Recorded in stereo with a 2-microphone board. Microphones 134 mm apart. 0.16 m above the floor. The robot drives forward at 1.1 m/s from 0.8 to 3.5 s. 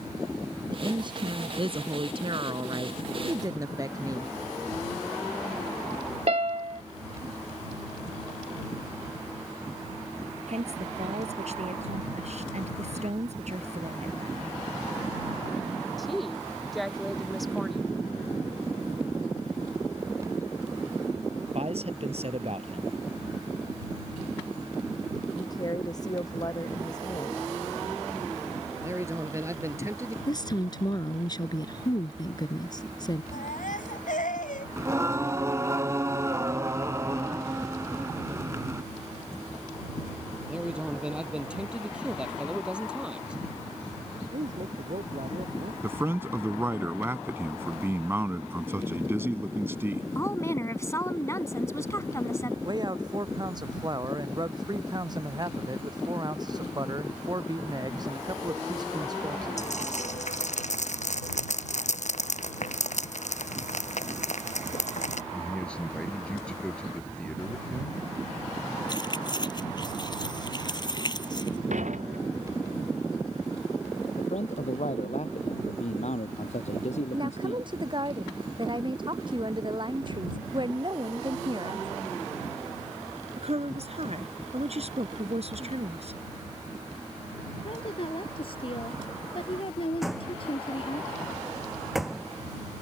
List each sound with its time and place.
0.7 s a woman speaking: 35° right (ahead or behind); by 4.3 s 30° right (ahead or behind)
6.3 s a piano: 55° right (ahead or behind)
10.5 s a woman speaking: 60° right (ahead or behind)
16.0 s a woman speaking: centre (ahead or behind)
21.6 s a man speaking: 55° right (ahead or behind)
25.4 s a woman speaking: 30° left (ahead or behind)
28.8 s a man speaking: 25° right (ahead or behind)
30.3 s a woman speaking: 35° left (ahead or behind)
33.3 s a baby crying: 85° left
34.8 s singing: 25° right (ahead or behind)
40.5 s a man speaking: 10° right (ahead or behind)
44.3 s a woman speaking: 75° right (ahead or behind)
45.8 s a man speaking: 20° right (ahead or behind)
50.1 s a woman speaking: 25° left (ahead or behind)
52.6 s a man speaking: 35° right (ahead or behind)
59.6 s frying: 65° left (ahead or behind)
65.3 s a man speaking: 10° left (ahead or behind)
68.9 s keys jangling: 35° left (ahead or behind)
71.7 s dishes clattering: 70° right (ahead or behind)
74.2 s a man speaking: 60° left (ahead or behind)
77.1 s a woman speaking: 40° right (ahead or behind)
83.4 s a woman speaking: 55° right (ahead or behind)
87.7 s a woman speaking: 45° left (ahead or behind)
90.0 s a door slam: centre (ahead or behind)